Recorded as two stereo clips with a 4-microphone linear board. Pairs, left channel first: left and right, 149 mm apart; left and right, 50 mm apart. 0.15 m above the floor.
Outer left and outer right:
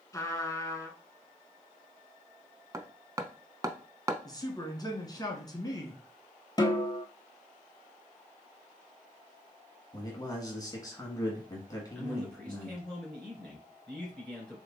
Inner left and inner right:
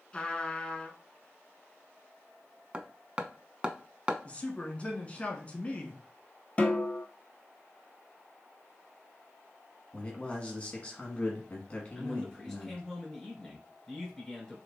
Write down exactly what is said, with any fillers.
The superintendent shouted to me. When it was the six hundred thirteenth And when the priest night. came home in the evening, the youth began to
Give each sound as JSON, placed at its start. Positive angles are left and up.
{"t": 0.1, "sound": "a trumpet", "side_deg": 20, "distance_m": 0.8}
{"t": 2.7, "sound": "hammering", "side_deg": -20, "distance_m": 0.5}
{"t": 4.2, "sound": "a woman speaking", "side_deg": 25, "distance_m": 1.2}
{"t": 6.6, "sound": "a snare drum", "side_deg": 30, "distance_m": 0.8}
{"t": 9.9, "sound": "a man speaking", "side_deg": 25, "distance_m": 1.4}
{"t": 11.9, "sound": "a man speaking", "side_deg": 5, "distance_m": 3.0}